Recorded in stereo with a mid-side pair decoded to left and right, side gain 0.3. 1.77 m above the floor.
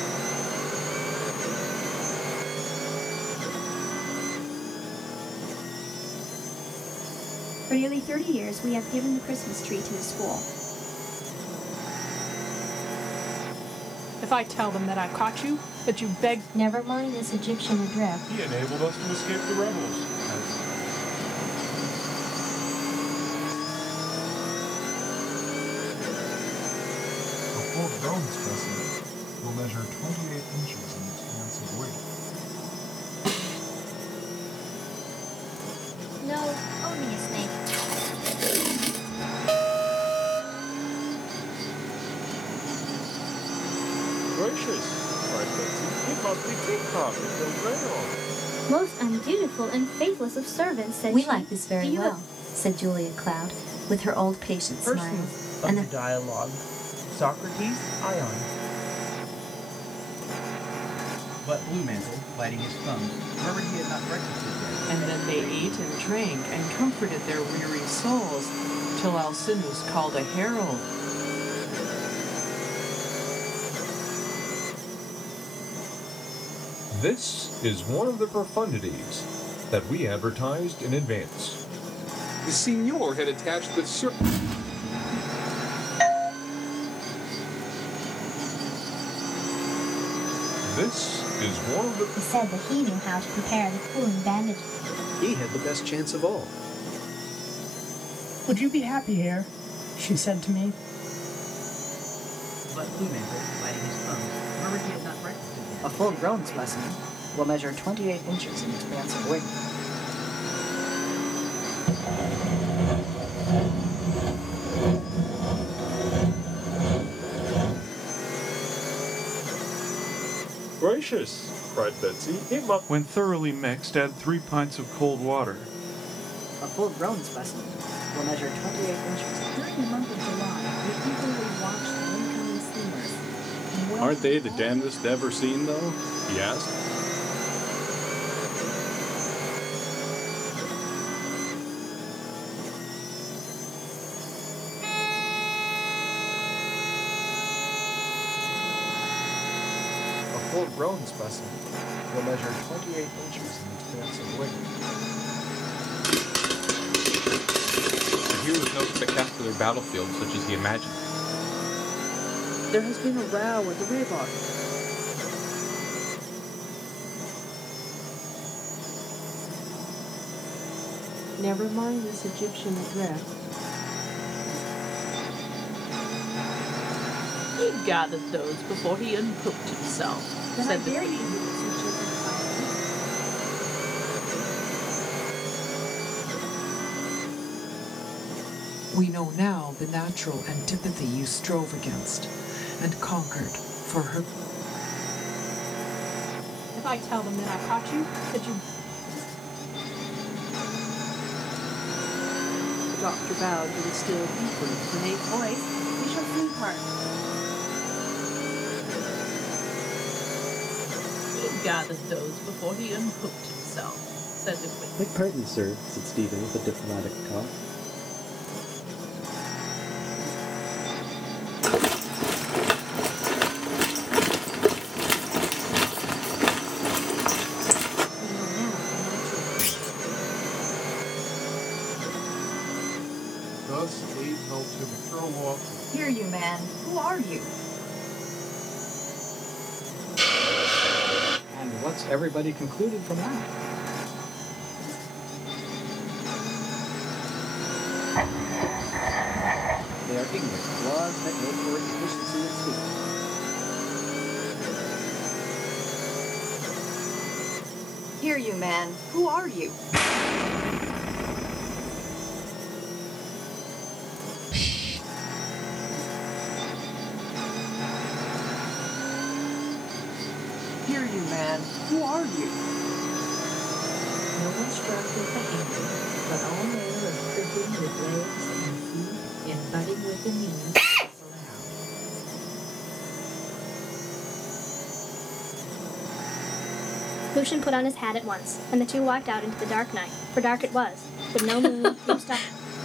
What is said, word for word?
For nearly thirty years, we have given the Christmas tree to the school. If I tell them that I caught you, that you begged... Never mind this Egyptian adrift. He enabled us to escape the rebels. A full grown specimen will measure twenty-eight inches in expansive weight. No, only a snake. Gracious, cried Betsy. It must be TikTok and Delvero. Most undutiful and faithless of servants, said we she. We like this very well, said Julia Cloud, with her old patient smile. Persons and the dialogue. Socrates, Ion. But Blue Mantle, biting his thumbs, remembered he had not breakfasted yet. And then they ate and drank and comforted their weary souls, till Alcinous called a herald. This is one of the profundities that we advertised in advance. The Signor had attached the cir- This is one of the... He said that he knew how to prepare the cooling bandage. He had the best chance of all. Would you be happy here? She said to me. But Blue Mantle, biting his thumbs, remembered he had not breakfasted. A full-grown specimen will measure twenty-eight inches in expansive weight. Gracious, cried Betsy. It must... When thoroughly mixed, add three pints of cold water. A full-grown specimen will measure twenty-eight inches. During the month of July, we eagerly watched the incoming steamers. Aren't they the damnedest ever seen, though? He asked. A full-grown specimen will measure twenty-eight inches in expansive weight. Here was no spectacular battlefield such as he imagined. There has been a row with the Raybok. Never mind this Egyptian address. He gathered those before he unpooped himself, then said I the queen. We know now the natural antipathy you strove against and conquered for her. If I tell them that I caught you, that you... The doctor bowed with a still deeper, ornate voice. We shall soon part. He gathered those before he unhooked himself, said the queen. Beg pardon, sir, said Stephen with a diplomatic cough. Hear you, man. Who are you? And what's everybody concluded from that? They are ignorant of laws that make for efficiency and speech. Hear you, man. Who are you? Hear you, man. Who are you? No instructive behavior, but all manner of cribbing with legs and feet and butting with the knees is allowed. Lucian put on his hat at once, and the two walked out into the dark night, for dark it was, with no moon, no star.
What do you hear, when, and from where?
7.7 s a woman speaking: 40° left, 0.8 m
14.2 s a woman speaking: 40° right, 0.5 m
16.5 s a woman speaking: 55° right, 1.3 m
18.3 s a man speaking: 55° right, 1.3 m
27.5 s a man speaking: 25° left, 1.0 m
33.2 s a snare drum: 50° right, 1.3 m
36.2 s a woman speaking: 30° left, 1.0 m
37.7 s tape being pulled: 45° right, 1.0 m
39.5 s an alarm: 70° right, 0.9 m
44.4 s a man speaking: 15° right, 0.6 m
48.7 s a woman speaking: 45° right, 1.0 m
51.1 s a woman speaking: 30° right, 1.0 m
54.9 s a man speaking: 20° left, 0.9 m
61.4 s a man speaking: 55° right, 1.4 m
64.9 s a woman speaking: 25° right, 1.0 m
76.9 s a man speaking: 10° left, 0.8 m
82.4 s a man speaking: 10° left, 0.7 m
84.2 s an explosion: 60° right, 0.8 m
86.0 s a doorbell: 15° right, 0.9 m
90.6 s a man speaking: 25° right, 0.9 m
92.2 s a woman speaking: 55° right, 1.4 m
95.2 s a man speaking: 20° left, 0.7 m
98.5 s a man speaking: 30° left, 1.0 m
102.7 s a man speaking: 50° right, 1.3 m
105.8 s a man speaking: 45° right, 0.7 m
111.9 s sawing: 60° right, 1.3 m
120.8 s a man speaking: 35° right, 0.9 m
122.9 s a man speaking: 45° right, 0.5 m
126.6 s a man speaking: 35° right, 0.8 m
129.6 s a woman speaking: 25° right, 1.0 m
134.0 s a man speaking: straight ahead, 0.5 m
144.8 s a violin: 60° right, 1.3 m
150.3 s a man speaking: 5° left, 0.8 m
156.0 s a pop: 30° right, 0.8 m
158.3 s a man speaking: 45° left, 0.6 m
162.7 s a woman speaking: 5° left, 0.6 m
171.4 s a woman speaking: 40° right, 0.8 m
177.6 s a woman speaking: 25° right, 0.7 m
180.6 s a woman speaking: 45° right, 1.2 m
188.9 s a woman speaking: 65° left, 0.7 m
196.8 s a woman speaking: 45° right, 0.7 m
202.9 s a woman speaking: straight ahead, 0.6 m
205.3 s a woman speaking: 65° right, 0.8 m
211.3 s a woman speaking: 35° left, 0.9 m
215.0 s a man speaking: 5° left, 0.5 m
221.6 s a rattle: straight ahead, 0.6 m
228.2 s a woman speaking: 50° right, 0.9 m
229.6 s a clunk: 70° left, 0.6 m
233.7 s a man speaking: 50° right, 1.2 m
235.9 s a woman speaking: 30° right, 1.0 m
240.2 s a hiss: 40° right, 1.1 m
241.5 s a man speaking: 40° right, 0.8 m
248.2 s writing: 50° right, 1.4 m
250.1 s a man speaking: 15° left, 0.5 m
258.2 s a woman speaking: straight ahead, 0.8 m
259.9 s an explosion: 10° left, 0.5 m
264.5 s breathing: 65° right, 1.2 m
270.9 s a woman speaking: 5° right, 0.6 m
274.4 s a woman speaking: 65° right, 1.1 m
280.8 s a drill: 45° right, 1.1 m
287.4 s a woman speaking: 15° left, 0.7 m
291.4 s a giggle: 65° left, 0.6 m